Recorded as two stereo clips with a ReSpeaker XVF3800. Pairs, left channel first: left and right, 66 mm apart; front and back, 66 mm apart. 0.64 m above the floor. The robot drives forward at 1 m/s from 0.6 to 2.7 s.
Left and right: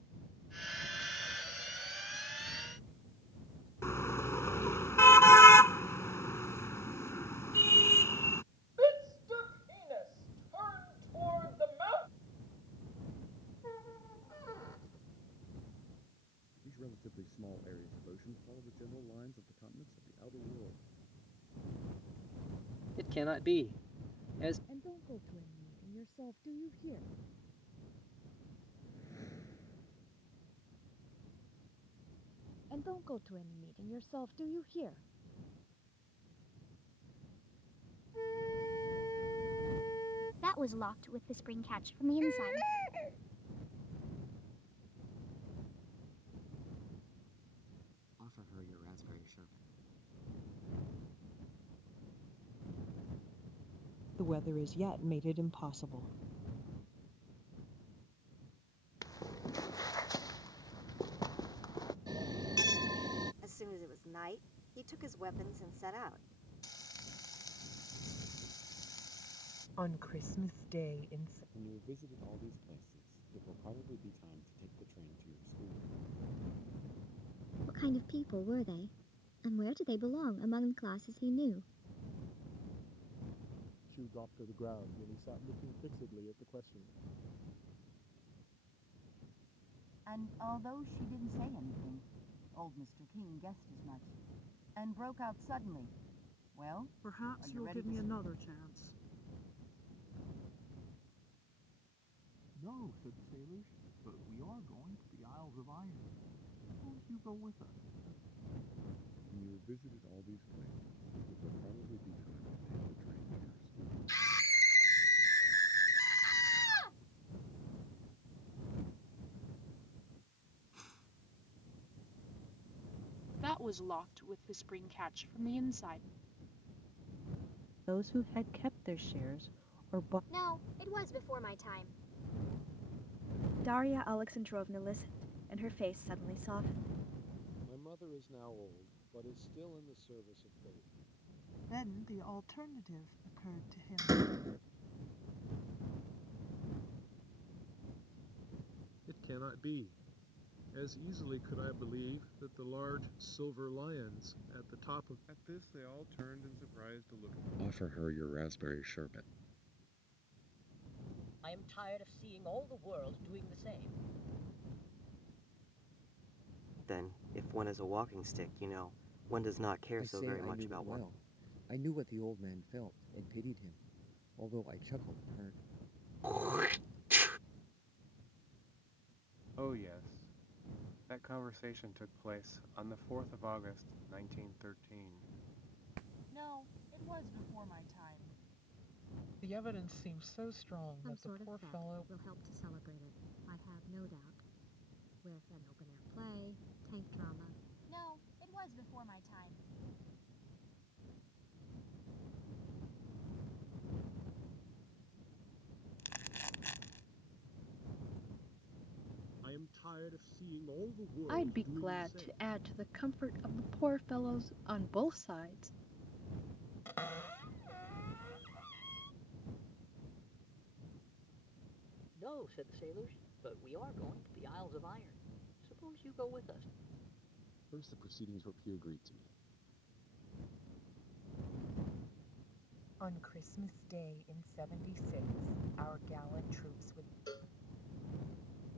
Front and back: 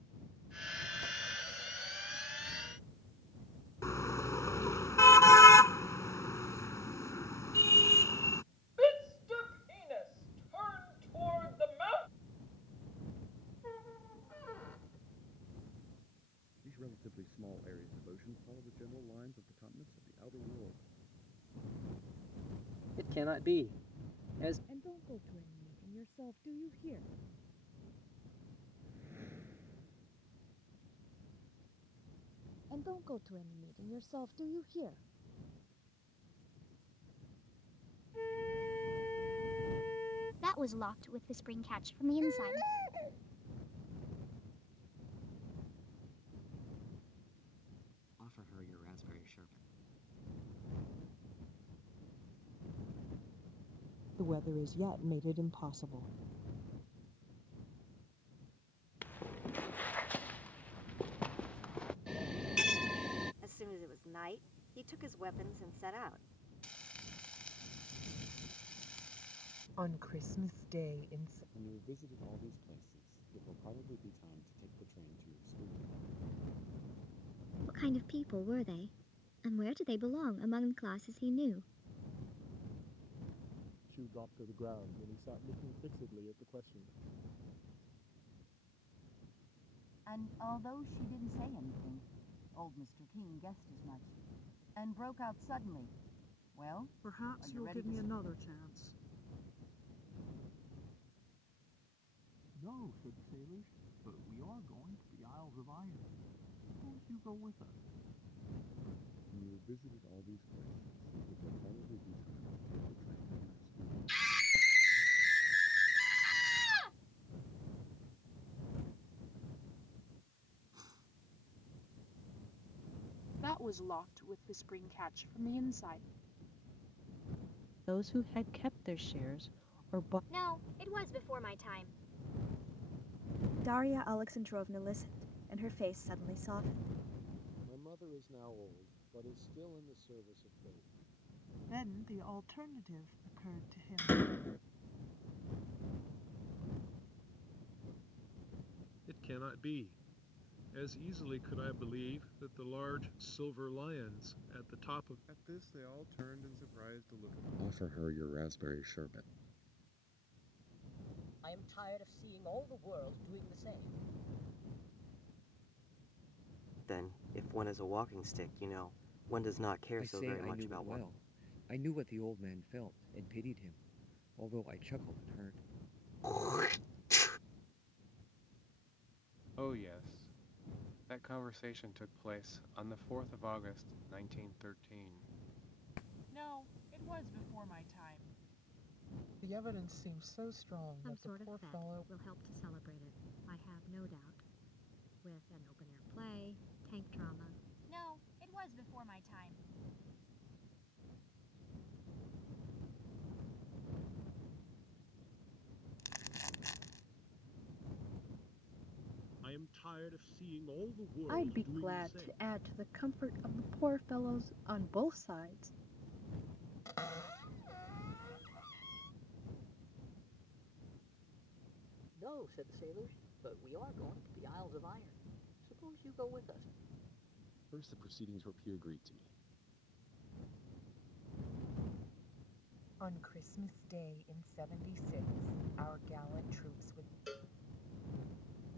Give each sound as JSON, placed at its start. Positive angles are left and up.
{"t": 3.8, "sound": "a car horn", "azimuth_deg": 40}
{"t": 8.8, "sound": "a shout", "azimuth_deg": -95}
{"t": 13.6, "sound": "a squeak", "azimuth_deg": 60}
{"t": 16.6, "sound": "a man speaking", "azimuth_deg": 110}
{"t": 23.0, "sound": "a man speaking", "azimuth_deg": 175}
{"t": 24.7, "sound": "a woman speaking", "azimuth_deg": 55}
{"t": 28.8, "sound": "a whoosh", "azimuth_deg": 125}
{"t": 32.7, "sound": "a woman speaking", "azimuth_deg": 155}
{"t": 38.1, "sound": "a flute", "azimuth_deg": 60}
{"t": 40.4, "sound": "a woman speaking", "azimuth_deg": 70}
{"t": 42.2, "sound": "a baby crying", "azimuth_deg": 165}
{"t": 48.2, "sound": "a man speaking", "azimuth_deg": -75}
{"t": 54.2, "sound": "a woman speaking", "azimuth_deg": -175}
{"t": 59.0, "sound": "footsteps", "azimuth_deg": 60}
{"t": 62.1, "sound": "a bell", "azimuth_deg": -100}
{"t": 63.4, "sound": "a woman speaking", "azimuth_deg": -120}
{"t": 66.6, "sound": "frying", "azimuth_deg": 70}
{"t": 69.8, "sound": "a woman speaking", "azimuth_deg": 140}
{"t": 71.5, "sound": "a man speaking", "azimuth_deg": -40}
{"t": 77.7, "sound": "a woman speaking", "azimuth_deg": 90}
{"t": 83.9, "sound": "a man speaking", "azimuth_deg": 130}
{"t": 90.1, "sound": "a woman speaking", "azimuth_deg": -45}
{"t": 97.0, "sound": "a woman speaking", "azimuth_deg": 40}
{"t": 102.5, "sound": "a man speaking", "azimuth_deg": -135}
{"t": 109.3, "sound": "a man speaking", "azimuth_deg": -15}
{"t": 114.1, "sound": "a scream", "azimuth_deg": 90}
{"t": 120.7, "sound": "a whoosh", "azimuth_deg": -175}
{"t": 123.4, "sound": "a woman speaking", "azimuth_deg": -5}
{"t": 127.9, "sound": "a woman speaking", "azimuth_deg": -95}
{"t": 130.3, "sound": "a woman speaking", "azimuth_deg": 65}
{"t": 133.6, "sound": "a woman speaking", "azimuth_deg": -150}
{"t": 137.7, "sound": "a man speaking", "azimuth_deg": 175}
{"t": 141.7, "sound": "a woman speaking", "azimuth_deg": 130}
{"t": 144.0, "sound": "a door slam", "azimuth_deg": -60}
{"t": 149.1, "sound": "a man speaking", "azimuth_deg": -85}
{"t": 155.3, "sound": "a man speaking", "azimuth_deg": -145}
{"t": 157.6, "sound": "a man speaking", "azimuth_deg": 170}
{"t": 161.4, "sound": "a man speaking", "azimuth_deg": 15}
{"t": 166.9, "sound": "a man speaking", "azimuth_deg": -45}
{"t": 170.0, "sound": "a man speaking", "azimuth_deg": -105}
{"t": 176.2, "sound": "throat clearing", "azimuth_deg": -35}
{"t": 179.6, "sound": "a man speaking", "azimuth_deg": -80}
{"t": 186.3, "sound": "a woman speaking", "azimuth_deg": -80}
{"t": 189.4, "sound": "a woman speaking", "azimuth_deg": 165}
{"t": 191.0, "sound": "a woman speaking", "azimuth_deg": -75}
{"t": 197.9, "sound": "a woman speaking", "azimuth_deg": 80}
{"t": 206.0, "sound": "crumpling", "azimuth_deg": 35}
{"t": 209.4, "sound": "a man speaking", "azimuth_deg": -100}
{"t": 211.3, "sound": "a woman speaking", "azimuth_deg": -170}
{"t": 216.8, "sound": "a cupboard door", "azimuth_deg": 35}
{"t": 222.2, "sound": "a man speaking", "azimuth_deg": 155}
{"t": 227.7, "sound": "a man speaking", "azimuth_deg": 90}
{"t": 233.0, "sound": "a woman speaking", "azimuth_deg": 45}
{"t": 237.3, "sound": "a cowbell", "azimuth_deg": 90}